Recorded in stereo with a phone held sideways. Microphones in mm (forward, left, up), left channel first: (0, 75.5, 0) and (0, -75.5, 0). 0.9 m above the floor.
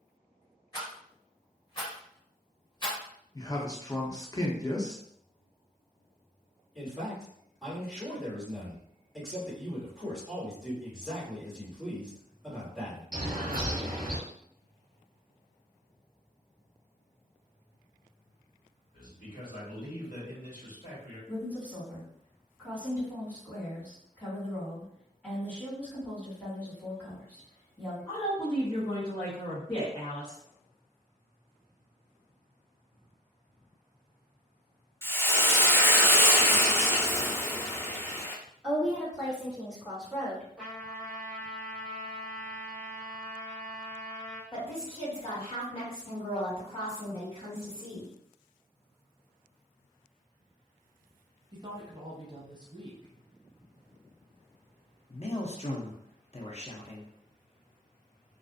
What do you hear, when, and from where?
0.7 s a rattle: 25° left (ahead or behind), 1.4 m
3.4 s a man speaking: 25° left (ahead or behind), 0.6 m
6.8 s a man speaking: centre (ahead or behind), 1.6 m
13.1 s a bird: 75° right (ahead or behind), 0.6 m
18.9 s a man speaking: 60° left (ahead or behind), 1.4 m
21.3 s a woman speaking: 10° left (ahead or behind), 1.7 m
28.1 s a woman speaking: 25° left (ahead or behind), 0.8 m
35.0 s frying: 15° left (ahead or behind), 0.6 m
38.6 s a woman speaking: 5° right (ahead or behind), 1.6 m
40.6 s a trumpet: 5° left (ahead or behind), 1.3 m
44.5 s a woman speaking: 40° left (ahead or behind), 1.6 m
51.5 s a woman speaking: 25° right (ahead or behind), 0.9 m
55.1 s a man speaking: 45° left (ahead or behind), 0.6 m